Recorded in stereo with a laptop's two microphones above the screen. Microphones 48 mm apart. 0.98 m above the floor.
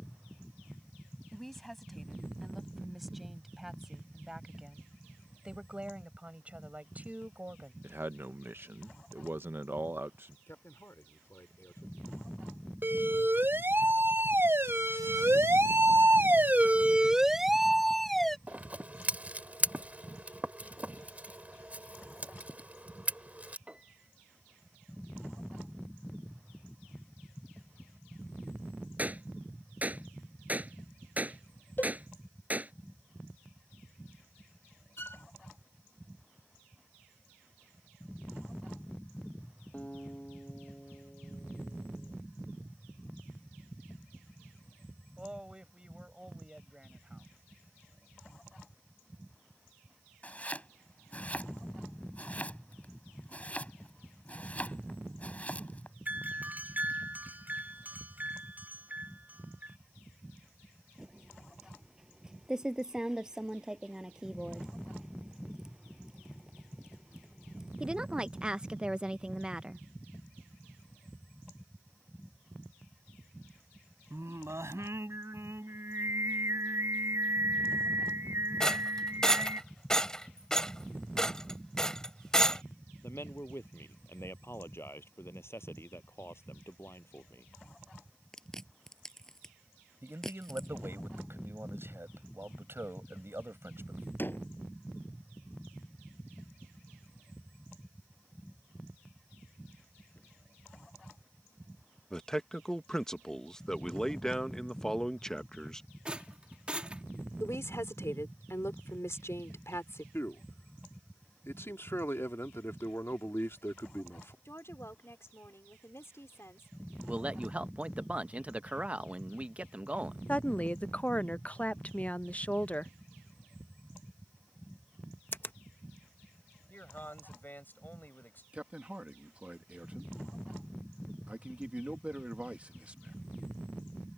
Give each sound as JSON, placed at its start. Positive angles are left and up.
{"t": 1.3, "sound": "a woman speaking", "side_deg": 5}
{"t": 7.8, "sound": "a man speaking", "side_deg": -50}
{"t": 10.5, "sound": "a man speaking", "side_deg": 65}
{"t": 12.8, "sound": "a siren", "side_deg": -45}
{"t": 18.5, "sound": "scissors", "side_deg": -30}
{"t": 23.7, "sound": "a piano", "side_deg": -20}
{"t": 29.0, "sound": "a gunshot", "side_deg": -30}
{"t": 31.8, "sound": "a cowbell", "side_deg": 45}
{"t": 35.0, "sound": "a violin", "side_deg": 60}
{"t": 39.7, "sound": "a guitar", "side_deg": 30}
{"t": 45.2, "sound": "a man speaking", "side_deg": -20}
{"t": 50.2, "sound": "chopping", "side_deg": 30}
{"t": 56.0, "sound": "a doorbell", "side_deg": -40}
{"t": 61.0, "sound": "typing on a keyboard", "side_deg": -15}
{"t": 67.8, "sound": "a woman speaking", "side_deg": -20}
{"t": 74.1, "sound": "singing", "side_deg": -75}
{"t": 78.6, "sound": "a rattle", "side_deg": 15}
{"t": 83.0, "sound": "a man speaking", "side_deg": 60}
{"t": 88.3, "sound": "chewing", "side_deg": 10}
{"t": 90.0, "sound": "a man speaking", "side_deg": -55}
{"t": 94.2, "sound": "a door slam", "side_deg": 45}
{"t": 100.2, "sound": "a cupboard door", "side_deg": 50}
{"t": 102.1, "sound": "a man speaking", "side_deg": 10}
{"t": 106.0, "sound": "a rattle", "side_deg": -20}
{"t": 107.4, "sound": "a woman speaking", "side_deg": 70}
{"t": 110.1, "sound": "a man speaking", "side_deg": 60}
{"t": 114.5, "sound": "a woman speaking", "side_deg": 65}
{"t": 117.1, "sound": "a man speaking", "side_deg": -30}
{"t": 120.3, "sound": "a woman speaking", "side_deg": 30}
{"t": 125.3, "sound": "a finger snap", "side_deg": 45}
{"t": 126.7, "sound": "a man speaking", "side_deg": 40}
{"t": 128.5, "sound": "a man speaking", "side_deg": -30}